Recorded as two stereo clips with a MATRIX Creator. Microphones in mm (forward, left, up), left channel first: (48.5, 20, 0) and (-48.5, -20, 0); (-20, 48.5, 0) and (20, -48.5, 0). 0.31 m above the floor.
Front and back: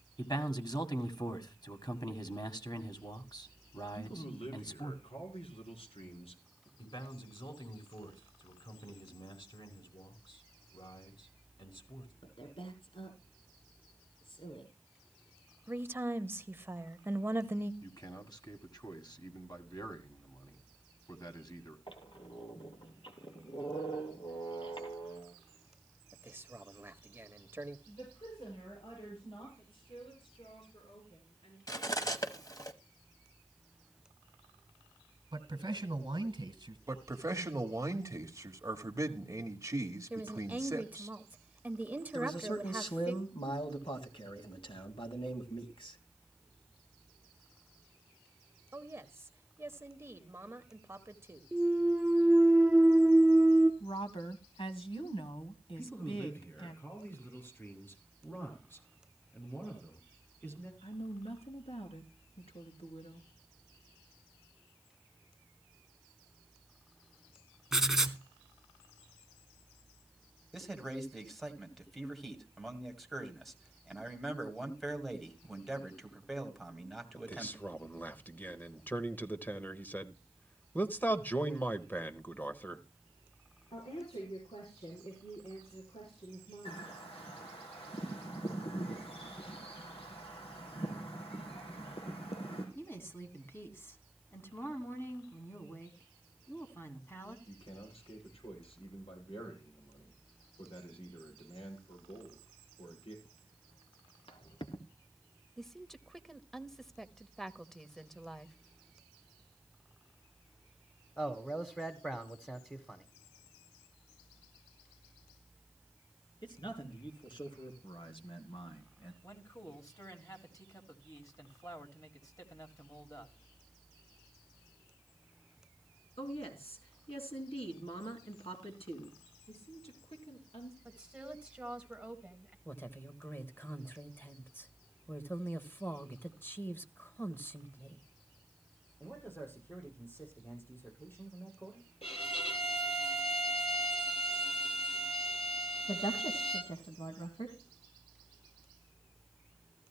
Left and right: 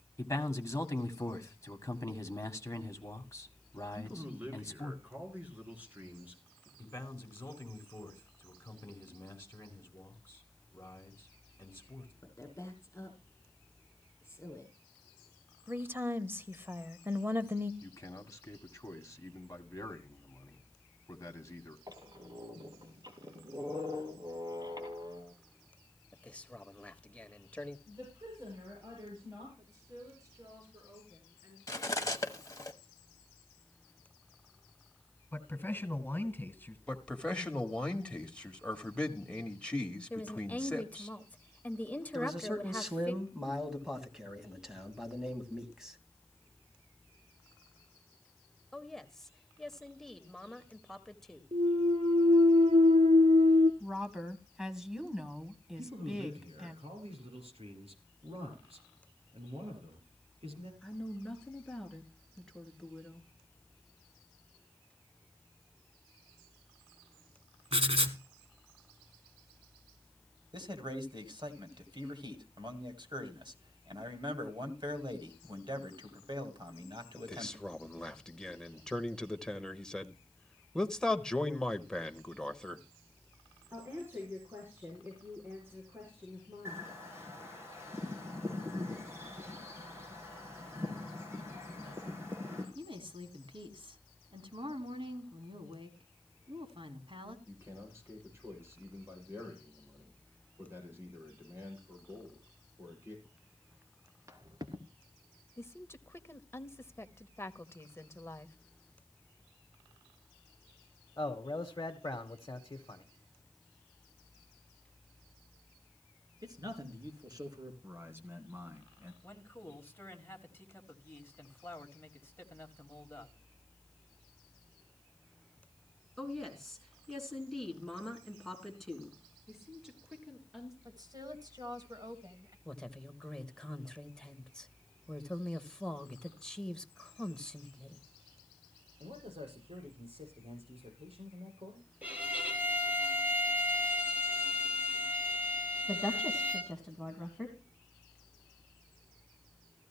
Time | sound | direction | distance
0.2 | a man speaking | 60° left | 1.8 m
3.9 | a man speaking | 10° left | 4.5 m
6.8 | a man speaking | 50° left | 4 m
12.2 | a woman speaking | 50° left | 8.5 m
15.7 | a woman speaking | 110° right | 0.9 m
17.8 | a man speaking | 60° left | 1.8 m
21.9 | a squeak | 15° right | 2 m
26.1 | a man speaking | 170° left | 1.1 m
27.9 | a woman speaking | 10° right | 8 m
29.6 | a woman speaking | 10° right | 5.5 m
31.7 | cutlery clinking | 65° left | 1.1 m
35.3 | a man speaking | straight behind | 1.8 m
36.9 | a man speaking | 175° right | 1.2 m
40.1 | a woman speaking | 160° left | 1.2 m
42.1 | a man speaking | 20° left | 2.5 m
48.7 | a woman speaking | 165° right | 1.3 m
51.5 | a clunk | 80° right | 1.1 m
53.8 | a woman speaking | 20° left | 1.8 m
55.8 | a man speaking | 50° right | 6 m
60.8 | a woman speaking | 30° left | 3.5 m
67.7 | writing | 75° right | 1.4 m
70.5 | a man speaking | 65° right | 2.0 m
77.1 | a man speaking | 45° left | 1.1 m
83.7 | a woman speaking | straight ahead | 6 m
86.7 | a bird | straight ahead | 5 m
92.8 | a woman speaking | 40° right | 2.5 m
97.5 | a man speaking | straight ahead | 8.5 m
103.2 | footsteps | 25° left | 2 m
105.6 | a woman speaking | 105° left | 0.9 m
111.2 | a man speaking | 95° left | 1.4 m
116.4 | a man speaking | 15° right | 3.5 m
117.8 | a man speaking | straight ahead | 3 m
119.2 | a man speaking | 55° left | 2.0 m
126.2 | a woman speaking | 25° left | 4 m
129.5 | a woman speaking | 20° left | 6 m
130.8 | a woman speaking | 85° right | 1.9 m
132.7 | a woman speaking | 40° left | 1.2 m
139.0 | a man speaking | 50° right | 9.5 m
142.0 | a violin | 10° left | 2.5 m
145.9 | a woman speaking | 30° left | 2 m